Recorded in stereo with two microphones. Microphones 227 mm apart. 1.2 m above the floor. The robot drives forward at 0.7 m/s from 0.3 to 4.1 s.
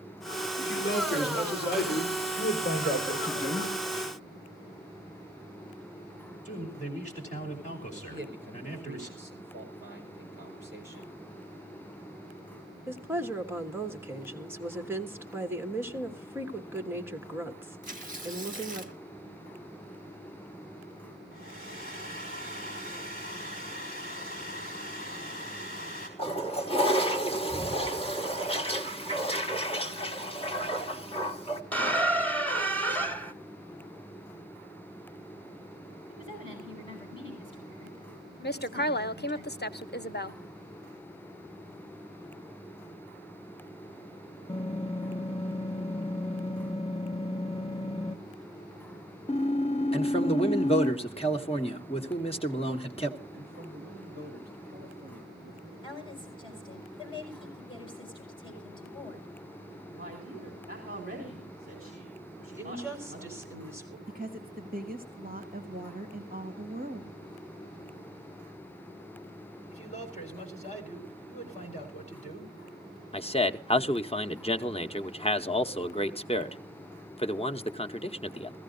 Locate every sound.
0.6 s a man speaking: 55° left (ahead or behind), 4 m; by 3.7 s 35° left (ahead or behind), 5.5 m
6.5 s a man speaking: 35° left (ahead or behind), 3 m
8.1 s a man speaking: 50° right (ahead or behind), 4.5 m
12.9 s a woman speaking: 10° right (ahead or behind), 1.4 m
17.8 s tearing paper: 35° right (ahead or behind), 1.2 m
21.3 s a hair dryer: 40° right (ahead or behind), 5 m
26.2 s a toilet flushing: 25° left (ahead or behind), 1.4 m
31.7 s a squeak: 5° left (ahead or behind), 0.8 m
36.1 s a woman speaking: 20° left (ahead or behind), 8 m
38.4 s a woman speaking: 45° left (ahead or behind), 0.7 m
44.5 s typing on a keyboard: 25° left (ahead or behind), 0.7 m
49.9 s a man speaking: 25° left (ahead or behind), 1.4 m
53.3 s a man speaking: 40° right (ahead or behind), 2 m
55.8 s a woman speaking: 20° left (ahead or behind), 7 m
59.9 s a man speaking: 40° right (ahead or behind), 4 m
62.6 s a woman speaking: 10° right (ahead or behind), 4.5 m
64.1 s a woman speaking: 40° right (ahead or behind), 1.7 m
69.7 s a man speaking: 30° left (ahead or behind), 4 m
73.1 s a man speaking: 25° left (ahead or behind), 0.7 m